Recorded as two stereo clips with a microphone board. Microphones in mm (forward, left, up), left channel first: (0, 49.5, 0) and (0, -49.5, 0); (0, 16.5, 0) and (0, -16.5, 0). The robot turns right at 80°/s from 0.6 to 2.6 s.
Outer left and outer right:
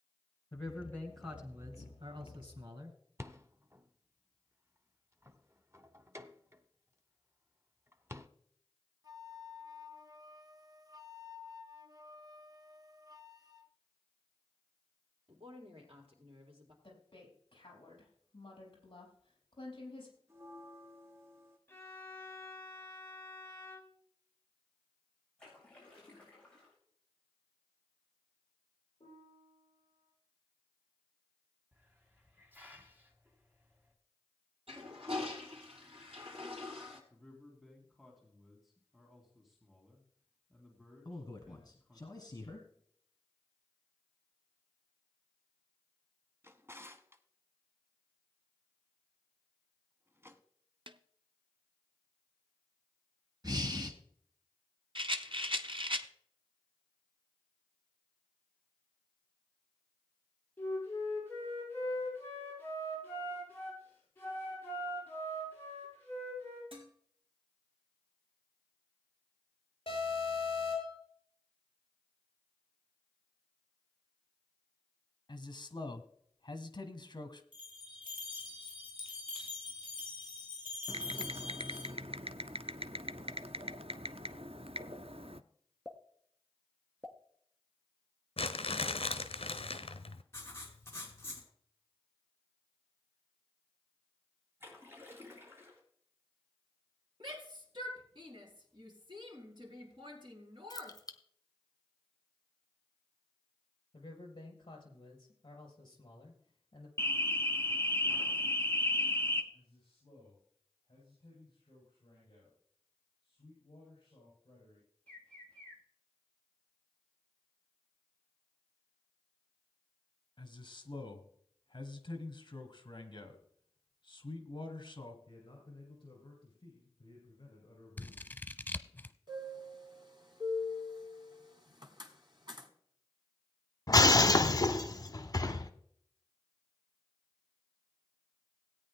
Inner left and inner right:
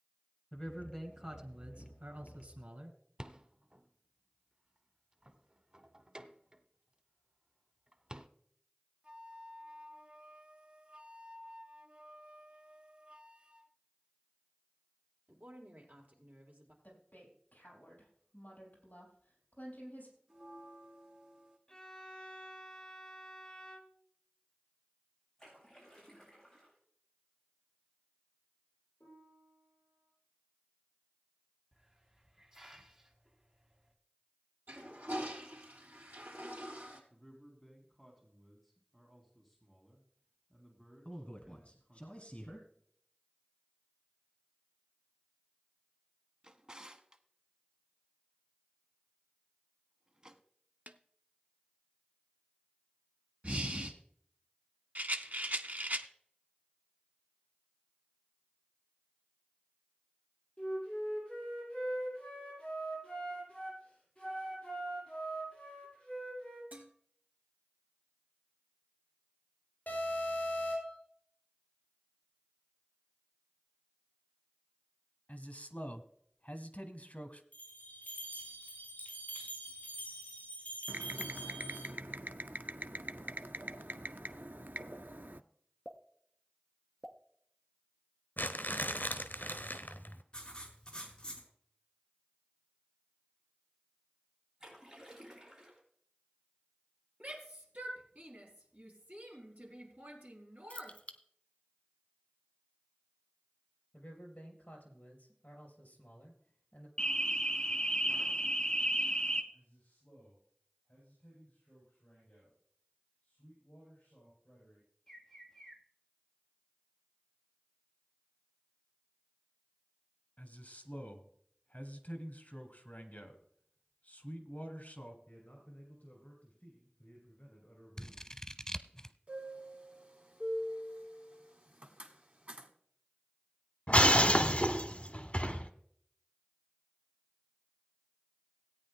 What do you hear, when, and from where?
0.5 s a man speaking: 130° left, 2 m; by 3.0 s 70° right, 2 m
3.2 s a rattle: 25° right (ahead or behind), 0.7 m
9.0 s a flute: 40° right (ahead or behind), 0.7 m
15.3 s a woman speaking: 65° right (ahead or behind), 4 m
16.8 s a woman speaking: 55° left (ahead or behind), 5.5 m
20.3 s a bell: 25° right (ahead or behind), 8 m
21.7 s a violin: 20° left (ahead or behind), 1.2 m
25.4 s a splash: 10° left (ahead or behind), 6 m
29.0 s a piano: 65° left (ahead or behind), 7.5 m
31.7 s a hiss: 20° right (ahead or behind), 1.7 m
34.7 s a toilet flushing: 65° right (ahead or behind), 4 m
37.1 s a man speaking: centre (ahead or behind), 2 m
41.0 s a man speaking: 40° left (ahead or behind), 1.6 m
46.4 s a drawer: 25° right (ahead or behind), 0.8 m
50.9 s a snare drum: 55° right (ahead or behind), 0.6 m
53.4 s breathing: 40° right (ahead or behind), 1.2 m
55.0 s a rattle: 55° right (ahead or behind), 0.8 m
60.6 s a flute: 25° left (ahead or behind), 6.5 m
66.7 s dishes clattering: 60° right (ahead or behind), 3.5 m
69.9 s an alarm: 60° left (ahead or behind), 7 m
75.3 s a man speaking: 45° left (ahead or behind), 1.3 m
77.5 s a bell: 55° left (ahead or behind), 6 m
80.9 s typing on a keyboard: 75° right (ahead or behind), 0.5 m
85.8 s a pop: 5° right (ahead or behind), 1.2 m
88.4 s crumpling: 75° left (ahead or behind), 0.9 m
90.3 s writing: 25° left (ahead or behind), 3 m
94.6 s a splash: 25° right (ahead or behind), 4 m
97.2 s a shout: 50° right (ahead or behind), 4.5 m
100.7 s keys jangling: 40° left (ahead or behind), 1.0 m
103.9 s a man speaking: 50° left (ahead or behind), 3.5 m
107.0 s an alarm: 25° left (ahead or behind), 1.2 m
109.5 s a man speaking: 50° left (ahead or behind), 7.5 m
115.1 s a bird: 10° left (ahead or behind), 2.0 m
120.4 s a man speaking: 50° left (ahead or behind), 1.8 m
125.3 s a man speaking: 50° left (ahead or behind), 2.5 m
128.0 s scissors: 15° left (ahead or behind), 0.6 m
129.3 s a chime: 45° right (ahead or behind), 1.5 m
133.9 s breaking glass: 40° left (ahead or behind), 0.8 m